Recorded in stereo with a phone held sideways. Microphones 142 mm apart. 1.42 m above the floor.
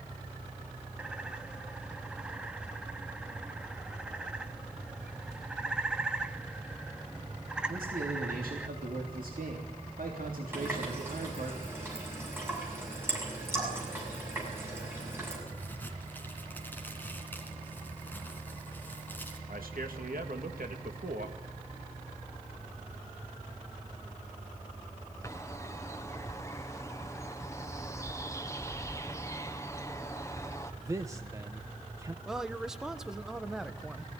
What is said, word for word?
Hence the elimination of the worthless game. High concentration of the iron particle. I scarcely ever looked at it before. This, then, can... Well, your response was an automatic one.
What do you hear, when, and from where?
1.0 s a bird: 5° right (ahead or behind), 1.0 m
7.7 s a man speaking: 85° right, 3 m
10.5 s a running tap: 15° right (ahead or behind), 6.5 m
15.5 s a crack: 15° left (ahead or behind), 3 m
19.5 s a man speaking: 85° right, 2.5 m
25.2 s a bird: 20° left (ahead or behind), 0.9 m
30.8 s a man speaking: 20° right (ahead or behind), 0.6 m
32.2 s a woman speaking: 5° right (ahead or behind), 1.2 m